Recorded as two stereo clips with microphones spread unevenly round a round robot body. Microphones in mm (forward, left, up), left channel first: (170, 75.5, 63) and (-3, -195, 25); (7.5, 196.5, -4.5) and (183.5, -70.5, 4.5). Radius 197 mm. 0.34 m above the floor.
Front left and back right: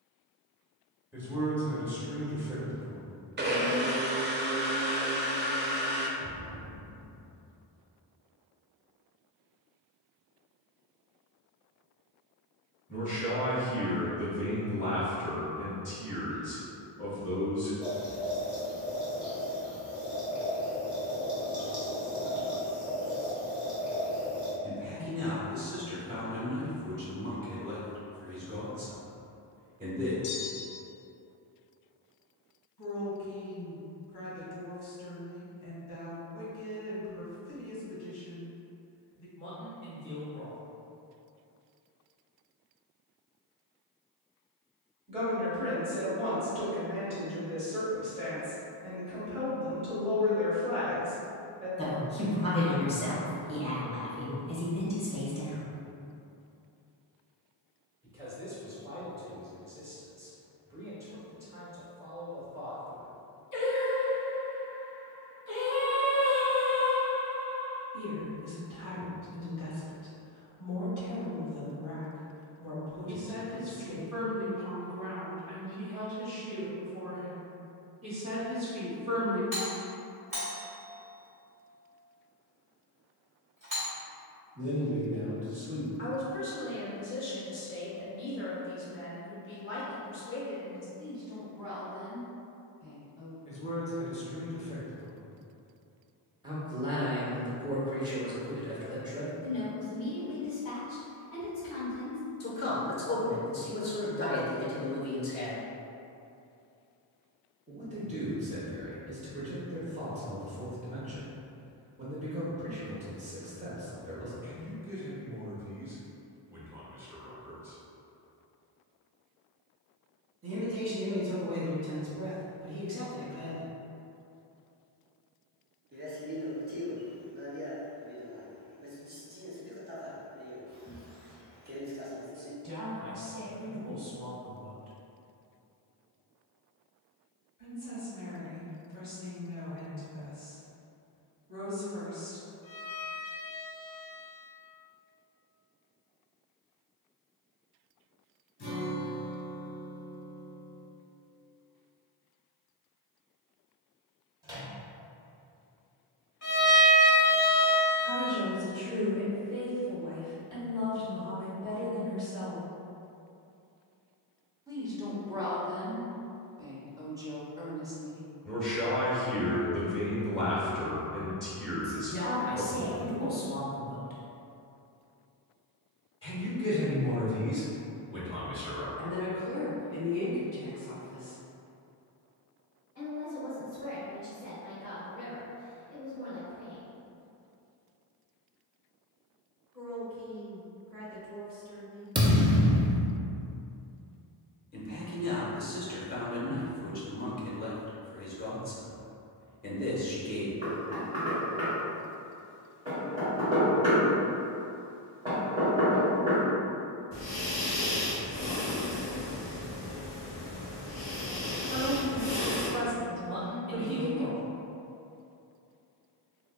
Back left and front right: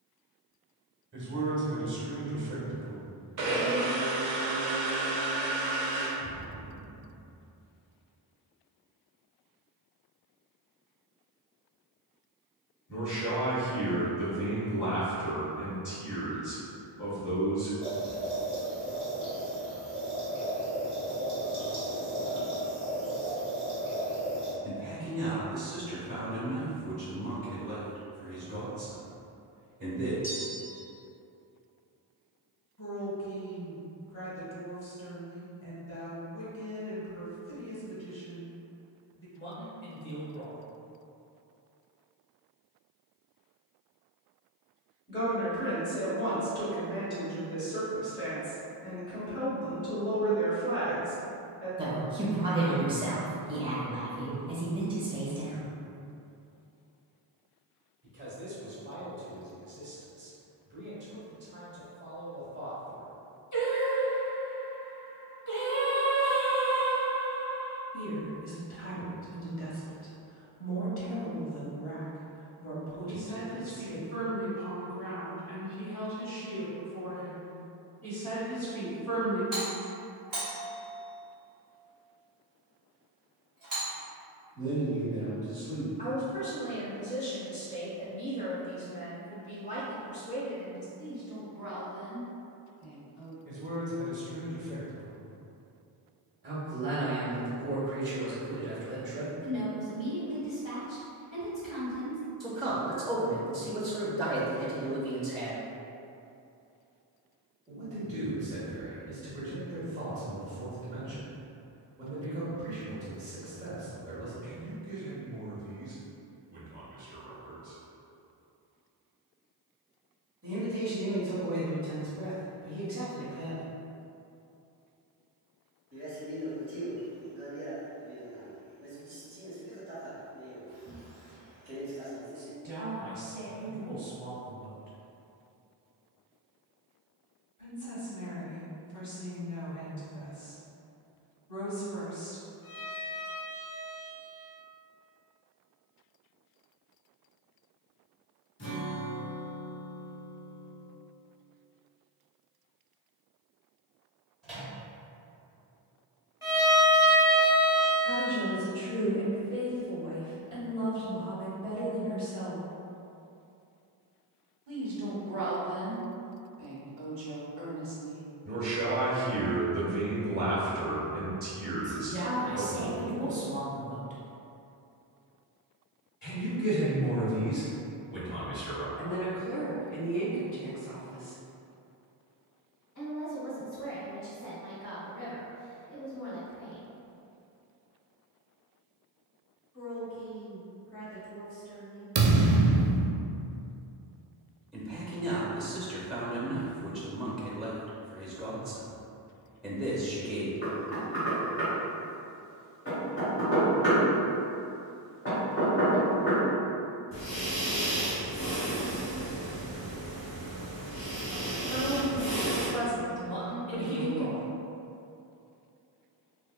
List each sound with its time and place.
1.1 s a man speaking: 55° right, 1.0 m
3.4 s a blender: 80° right, 0.6 m
6.2 s an explosion: 115° left, 1.1 m
12.9 s a man speaking: 125° left, 1.8 m
17.8 s boiling: 170° left, 0.5 m
24.6 s a man speaking: 110° right, 1.5 m
30.2 s a bell: 55° left, 0.8 m
32.8 s a woman speaking: 80° left, 1.3 m
39.4 s a man speaking: 100° left, 1.0 m
45.1 s a woman speaking: straight behind, 1.1 m
51.8 s a woman speaking: 5° right, 0.9 m
58.0 s a man speaking: 65° right, 1.4 m
63.5 s singing: 90° left, 1.8 m
67.9 s a woman speaking: 95° left, 1.7 m
73.1 s a woman speaking: 165° left, 1.4 m
78.0 s a woman speaking: 160° right, 1.1 m
79.5 s a doorbell: 120° right, 1.9 m
84.5 s a man speaking: 130° right, 1.1 m
86.0 s a woman speaking: 85° left, 0.9 m
91.0 s a woman speaking: 155° left, 1.7 m
93.5 s a man speaking: 10° right, 0.9 m
96.4 s a man speaking: 70° right, 1.0 m
99.4 s a woman speaking: 115° left, 2.0 m
102.4 s a man speaking: 40° left, 0.8 m
107.7 s a man speaking: 105° right, 0.9 m
114.4 s a man speaking: 70° right, 0.8 m
120.4 s a man speaking: 110° right, 1.0 m
125.9 s a man speaking: 120° right, 1.0 m
132.3 s a woman speaking: 135° right, 1.4 m
137.6 s a woman speaking: 120° left, 2.0 m
142.6 s a violin: 130° left, 0.7 m
148.6 s a guitar: 85° left, 2.0 m
154.4 s a microwave: 150° right, 0.8 m
156.4 s a violin: 60° left, 1.3 m
158.0 s a woman speaking: 175° right, 1.3 m
164.7 s a woman speaking: 60° right, 0.9 m
168.4 s a man speaking: 45° right, 0.8 m
171.8 s a woman speaking: straight ahead, 1.0 m
176.2 s a man speaking: 135° left, 1.4 m
179.0 s a woman speaking: 100° left, 1.5 m
182.9 s a woman speaking: 145° left, 1.3 m
189.7 s a woman speaking: 150° left, 1.6 m
192.2 s a thud: 45° right, 0.8 m
194.7 s a man speaking: 35° left, 0.8 m
200.6 s knocking: 175° left, 1.0 m
207.1 s breathing: 95° left, 1.7 m
211.7 s a woman speaking: 60° left, 1.2 m
213.2 s a man speaking: 120° left, 0.8 m